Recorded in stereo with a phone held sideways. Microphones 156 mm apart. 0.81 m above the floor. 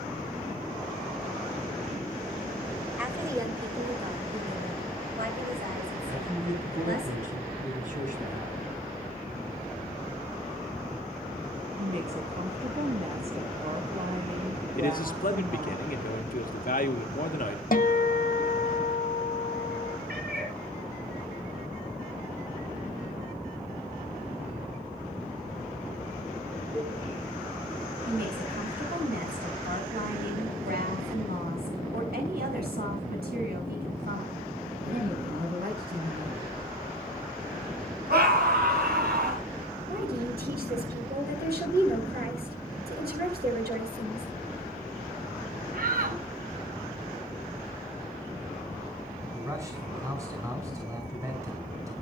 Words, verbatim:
After the young people were gone, he murmured, wiping his eyes and saying, Blessed. He makes a comfortable nest of bark lining. It is a splendid beginning, and no one feels the value of it more than I do. He makes a comfortable nest of bark lining, grass, and moss, or any other soft material he can find. Anyone would have liked to know. Why do you teach this people that there shall be no Christ, to interrupt their rejoicings? He rushed from house to house till after bedtime.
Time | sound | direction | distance
3.0 | a woman speaking | 10° right (ahead or behind) | 3 m
6.1 | a man speaking | 60° right (ahead or behind) | 5 m
11.8 | a woman speaking | 40° right (ahead or behind) | 1.4 m
14.8 | a man speaking | 65° left (ahead or behind) | 1.3 m
17.7 | a guitar | 65° left (ahead or behind) | 1.0 m
20.1 | a cat meowing | 85° right | 7.5 m
26.7 | a cowbell | 50° right (ahead or behind) | 4.5 m
28.1 | a woman speaking | 80° right | 4 m
34.8 | a woman speaking | 85° right | 7 m
38.1 | a scream | 85° right | 7.5 m
39.9 | a woman speaking | 85° right | 9.5 m
45.7 | a shout | 70° right (ahead or behind) | 8 m
49.3 | a man speaking | 20° right (ahead or behind) | 4.5 m